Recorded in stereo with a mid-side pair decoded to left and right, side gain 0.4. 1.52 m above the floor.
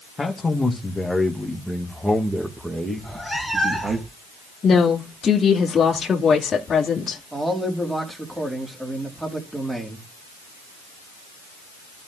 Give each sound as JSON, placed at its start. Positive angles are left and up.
{"t": 0.2, "sound": "a man speaking", "azimuth_deg": 30, "distance_m": 2.5}
{"t": 3.0, "sound": "a cat meowing", "azimuth_deg": -5, "distance_m": 3.0}
{"t": 4.6, "sound": "a woman speaking", "azimuth_deg": 50, "distance_m": 2.5}
{"t": 7.3, "sound": "a man speaking", "azimuth_deg": -15, "distance_m": 4.0}